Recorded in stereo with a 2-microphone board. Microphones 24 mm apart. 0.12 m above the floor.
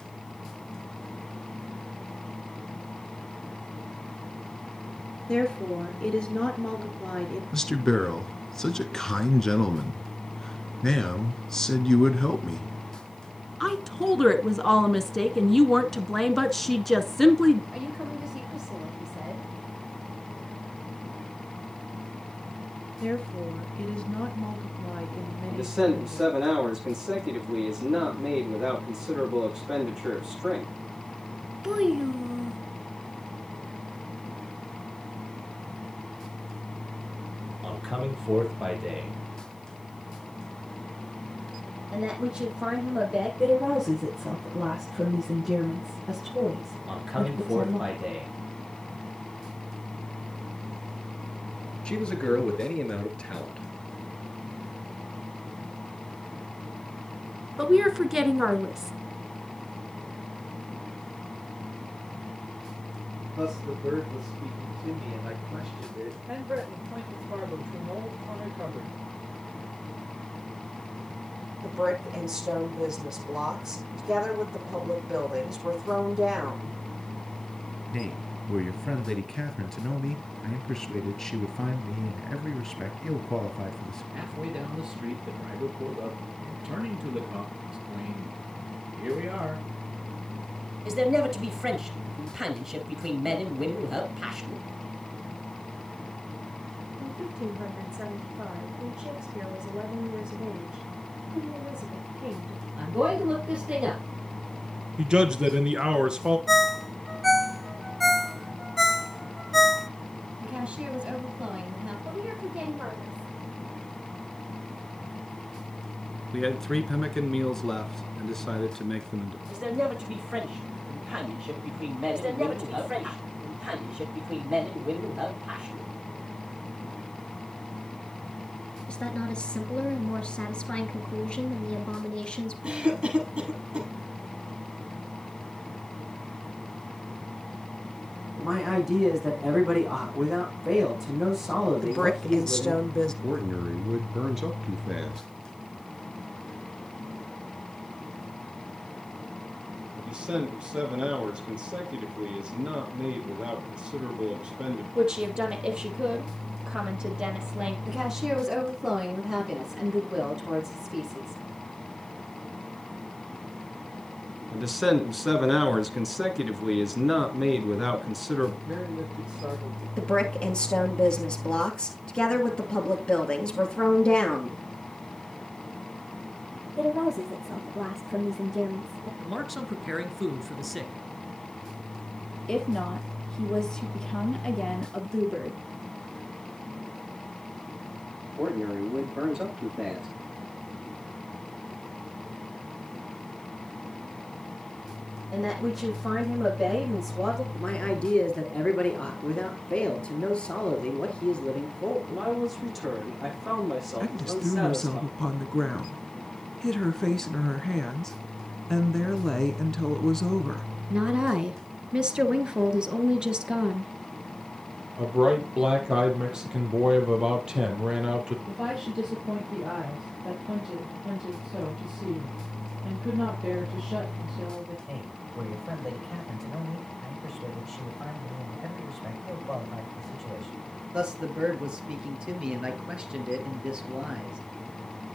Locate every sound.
5.3 s a woman speaking: 40° left (ahead or behind), 2.5 m
7.5 s a man speaking: 20° left (ahead or behind), 1.2 m
13.6 s a woman speaking: 10° left (ahead or behind), 1.0 m
17.7 s a woman speaking: 30° right (ahead or behind), 6.5 m
23.0 s a woman speaking: 50° left (ahead or behind), 2.0 m
25.5 s a man speaking: 30° right (ahead or behind), 7.5 m
31.6 s a child speaking: 20° right (ahead or behind), 0.6 m
37.6 s a man speaking: 30° right (ahead or behind), 4 m
41.9 s a woman speaking: 45° right (ahead or behind), 6 m
43.4 s a woman speaking: 20° right (ahead or behind), 5 m
46.9 s a man speaking: 35° right (ahead or behind), 5 m
51.9 s a man speaking: 45° left (ahead or behind), 2 m
57.6 s a woman speaking: 20° right (ahead or behind), 1.5 m
63.4 s a man speaking: 25° right (ahead or behind), 5 m
66.3 s a man speaking: 50° right (ahead or behind), 8 m
71.6 s a woman speaking: 30° right (ahead or behind), 6 m
77.9 s a man speaking: 25° left (ahead or behind), 1.9 m
84.1 s a man speaking: 45° right (ahead or behind), 2 m
90.8 s a man speaking: 20° right (ahead or behind), 2.5 m
97.0 s a woman speaking: 45° right (ahead or behind), 7.5 m
102.8 s a woman speaking: 65° right (ahead or behind), 3.5 m
105.0 s a man speaking: 35° right (ahead or behind), 1.7 m
106.5 s a ringtone: 5° right (ahead or behind), 0.7 m
110.4 s a woman speaking: 50° right (ahead or behind), 4 m
112.0 s a woman speaking: 75° right (ahead or behind), 5 m
116.3 s a man speaking: 20° left (ahead or behind), 1.2 m
119.5 s a man speaking: 40° right (ahead or behind), 8.5 m
122.1 s a man speaking: 50° right (ahead or behind), 8 m
128.9 s a woman speaking: 50° left (ahead or behind), 2 m
132.6 s a cough: 50° right (ahead or behind), 4 m
138.4 s a man speaking: 20° right (ahead or behind), 6.5 m
141.8 s a woman speaking: 25° left (ahead or behind), 1.4 m
143.2 s a man speaking: 20° right (ahead or behind), 1.5 m
150.0 s a man speaking: 55° right (ahead or behind), 3.5 m
154.9 s a woman speaking: 45° right (ahead or behind), 3 m
157.8 s a woman speaking: 25° right (ahead or behind), 6.5 m
164.5 s a man speaking: 5° right (ahead or behind), 1.6 m
168.7 s a man speaking: 45° right (ahead or behind), 6.5 m
170.0 s a woman speaking: 40° left (ahead or behind), 2 m
176.8 s a woman speaking: 15° right (ahead or behind), 6 m
179.2 s a man speaking: 5° right (ahead or behind), 1.5 m
182.5 s a woman speaking: 25° left (ahead or behind), 2.5 m
188.4 s a man speaking: 40° right (ahead or behind), 8 m
195.3 s a woman speaking: 10° right (ahead or behind), 7 m
197.5 s a man speaking: 50° left (ahead or behind), 2 m
202.1 s a man speaking: 10° right (ahead or behind), 6.5 m
204.0 s a woman speaking: 20° left (ahead or behind), 1.1 m
210.9 s a woman speaking: 40° right (ahead or behind), 1.5 m
215.0 s a man speaking: 40° right (ahead or behind), 3 m
218.5 s a woman speaking: 30° right (ahead or behind), 4.5 m
224.8 s a man speaking: centre (ahead or behind), 7.5 m
230.9 s a man speaking: 50° right (ahead or behind), 2.5 m